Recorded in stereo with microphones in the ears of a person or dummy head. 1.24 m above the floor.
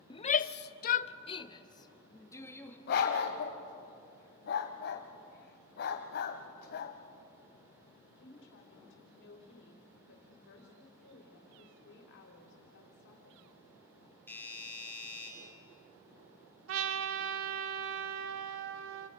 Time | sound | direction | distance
0.1 | a shout | 20° left (ahead or behind) | 0.7 m
2.9 | a dog barking | 50° left (ahead or behind) | 1.7 m
8.2 | a woman speaking | 65° left (ahead or behind) | 3 m
14.3 | a doorbell | 10° left (ahead or behind) | 6 m
16.7 | a trumpet | 70° right (ahead or behind) | 1.8 m